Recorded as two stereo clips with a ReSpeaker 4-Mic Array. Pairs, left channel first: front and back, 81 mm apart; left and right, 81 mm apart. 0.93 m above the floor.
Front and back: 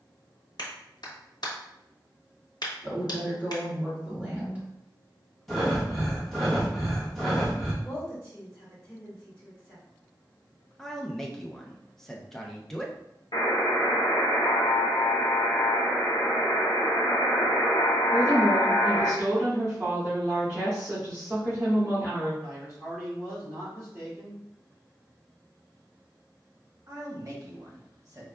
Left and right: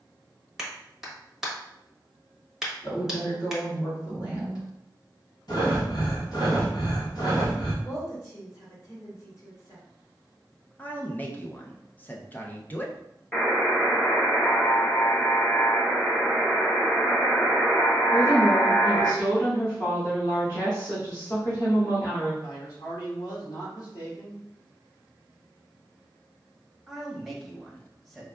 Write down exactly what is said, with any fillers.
But we better go and work the land. Multitudes have a tendency to accept. I'll make you one, said Johnny Do It. Furthermore, he bestowed on her father largesse such as succoured him among Arabs. Cyrus Harding was not mistaken. I'll make you one, said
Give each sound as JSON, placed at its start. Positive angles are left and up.
{"t": 0.6, "sound": "a clap", "azimuth_deg": -5, "distance_m": 0.9}
{"t": 2.8, "sound": "a woman speaking", "azimuth_deg": 115, "distance_m": 1.7}
{"t": 5.5, "sound": "breathing", "azimuth_deg": 90, "distance_m": 1.1}
{"t": 7.8, "sound": "a woman speaking", "azimuth_deg": 65, "distance_m": 1.3}
{"t": 10.8, "sound": "a man speaking", "azimuth_deg": 80, "distance_m": 0.5}
{"t": 13.3, "sound": "a buzzer", "azimuth_deg": 15, "distance_m": 0.9}
{"t": 18.1, "sound": "a woman speaking", "azimuth_deg": 125, "distance_m": 1.8}
{"t": 22.4, "sound": "a man speaking", "azimuth_deg": 120, "distance_m": 1.8}
{"t": 26.9, "sound": "a man speaking", "azimuth_deg": 180, "distance_m": 1.0}